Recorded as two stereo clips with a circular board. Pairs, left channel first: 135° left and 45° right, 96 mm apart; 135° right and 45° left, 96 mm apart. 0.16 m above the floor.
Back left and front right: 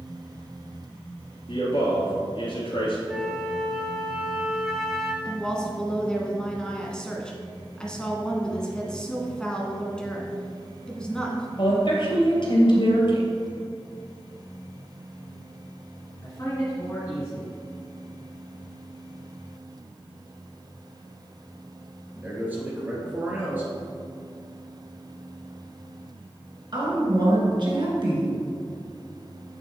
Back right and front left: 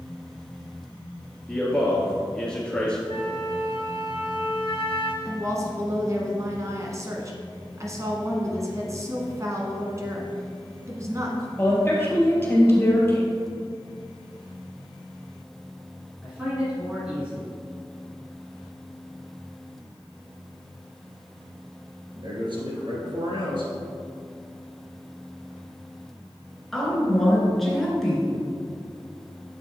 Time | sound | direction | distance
1.5 | a man speaking | 145° left | 2.5 m
3.1 | a flute | 130° right | 1.6 m
5.2 | a woman speaking | 60° left | 1.3 m
11.6 | a woman speaking | 155° left | 2.5 m
16.2 | a man speaking | 115° left | 1.8 m
22.1 | a man speaking | 25° left | 2.5 m
26.7 | a woman speaking | 50° right | 2.5 m